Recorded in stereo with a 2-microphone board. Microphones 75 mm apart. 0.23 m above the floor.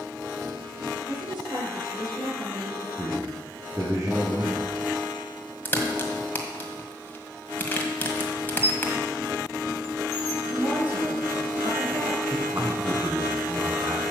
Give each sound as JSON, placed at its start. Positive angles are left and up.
{"t": 1.0, "sound": "a woman speaking", "side_deg": -65, "distance_m": 5.5}
{"t": 3.0, "sound": "a man speaking", "side_deg": -40, "distance_m": 3.0}
{"t": 5.7, "sound": "a crack", "side_deg": 25, "distance_m": 1.6}
{"t": 8.6, "sound": "a squeak", "side_deg": 25, "distance_m": 1.0}
{"t": 10.5, "sound": "a woman speaking", "side_deg": -75, "distance_m": 6.0}
{"t": 12.3, "sound": "a man speaking", "side_deg": -35, "distance_m": 1.9}